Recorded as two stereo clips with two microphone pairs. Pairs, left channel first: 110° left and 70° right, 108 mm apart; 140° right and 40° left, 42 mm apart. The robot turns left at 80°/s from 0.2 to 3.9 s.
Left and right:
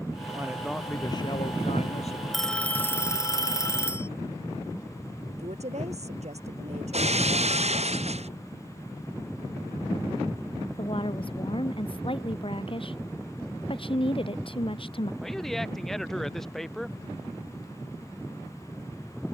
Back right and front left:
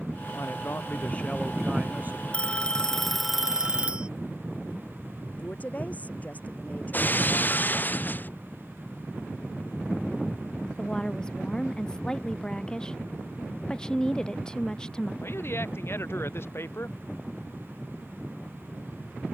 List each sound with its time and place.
0.3 s a man speaking: 135° right; by 2.2 s 75° left
2.3 s a phone ringing: 165° right; by 4.1 s 70° left
5.4 s a woman speaking: 85° right
6.9 s breaking glass: 90° right
10.8 s a woman speaking: 150° left
15.2 s a man speaking: 165° right